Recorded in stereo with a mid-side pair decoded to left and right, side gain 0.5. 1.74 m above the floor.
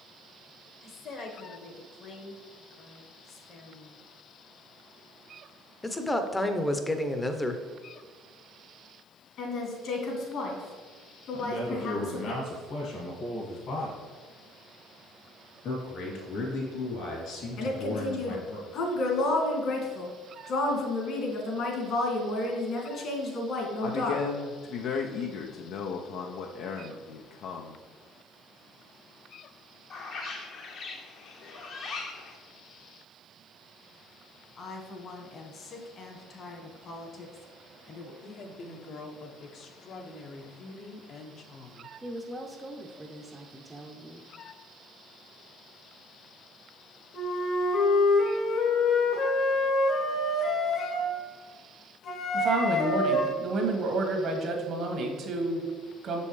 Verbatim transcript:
I said I couldn't make it plain. I cried, spare me. It's about time he was getting another. And as Jacob's wife, the wife perhaps there was an ounce of flesh on the whole of his body. Her great, weirdly blue eyes seemed and to bore into my heart. Hunger long and grateful, drawn from the reading of the mighty volume where it has never changed the white nor dark. I began to be very eager to know upon what errand he had come. I, for one, am sick and tired of politics, and he had been a girl of extraordinary beauty and charm. He was well scolded for this, I can tell you. The following morning, the women were ordered by Judge Maloney to come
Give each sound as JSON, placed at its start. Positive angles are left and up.
{"t": 0.8, "sound": "a woman speaking", "azimuth_deg": 55, "distance_m": 1.4}
{"t": 5.8, "sound": "a woman speaking", "azimuth_deg": 15, "distance_m": 0.8}
{"t": 9.4, "sound": "a woman speaking", "azimuth_deg": 65, "distance_m": 2.0}
{"t": 11.3, "sound": "a man speaking", "azimuth_deg": 55, "distance_m": 1.7}
{"t": 15.6, "sound": "a man speaking", "azimuth_deg": 70, "distance_m": 3.0}
{"t": 17.6, "sound": "a woman speaking", "azimuth_deg": 60, "distance_m": 2.0}
{"t": 23.8, "sound": "a man speaking", "azimuth_deg": 65, "distance_m": 0.6}
{"t": 29.9, "sound": "a bird", "azimuth_deg": 60, "distance_m": 1.2}
{"t": 34.6, "sound": "a woman speaking", "azimuth_deg": 50, "distance_m": 1.5}
{"t": 38.2, "sound": "a woman speaking", "azimuth_deg": 60, "distance_m": 1.1}
{"t": 42.0, "sound": "a woman speaking", "azimuth_deg": -15, "distance_m": 0.8}
{"t": 47.1, "sound": "a flute", "azimuth_deg": 60, "distance_m": 1.4}
{"t": 52.3, "sound": "a woman speaking", "azimuth_deg": -55, "distance_m": 1.5}